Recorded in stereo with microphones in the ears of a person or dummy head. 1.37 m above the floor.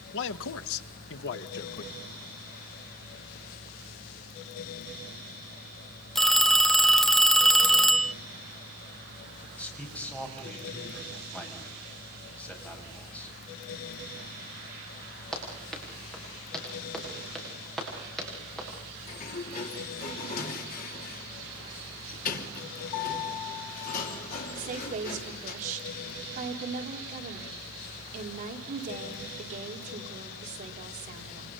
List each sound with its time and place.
0.1 s a man speaking: 65° left (ahead or behind), 0.9 m; by 2.1 s 50° left (ahead or behind), 1.7 m
6.2 s a phone ringing: centre (ahead or behind), 0.6 m
9.6 s a man speaking: 10° left (ahead or behind), 7 m
15.3 s running footsteps: 5° left (ahead or behind), 8.5 m
19.1 s a sliding door: 50° left (ahead or behind), 3 m
24.6 s a woman speaking: 45° right (ahead or behind), 3.5 m